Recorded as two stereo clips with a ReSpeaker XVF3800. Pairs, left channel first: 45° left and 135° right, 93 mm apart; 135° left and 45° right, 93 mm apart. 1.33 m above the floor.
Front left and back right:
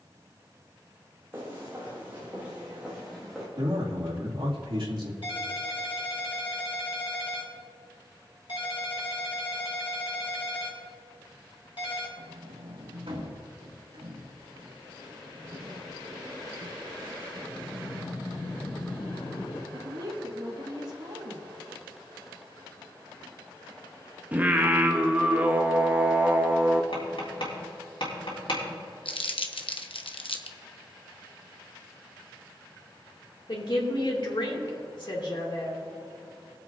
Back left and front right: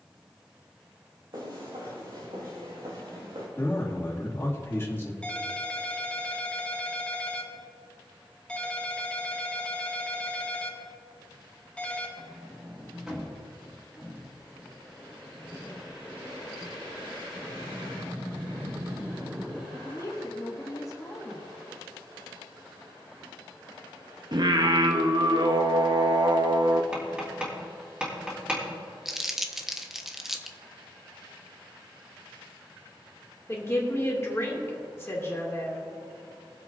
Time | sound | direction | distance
1.3 | footsteps | 70° right | 4 m
3.6 | a man speaking | 160° right | 2.5 m
5.2 | a ringtone | 55° left | 2.0 m
12.2 | a sliding door | 130° right | 1.6 m
17.4 | breathing | 20° left | 0.9 m
19.7 | a woman speaking | 175° right | 2 m
24.3 | singing | 65° right | 0.8 m
26.9 | tapping | 30° left | 3.5 m
29.1 | crumpling | 40° left | 0.9 m
33.5 | a woman speaking | 75° left | 2.5 m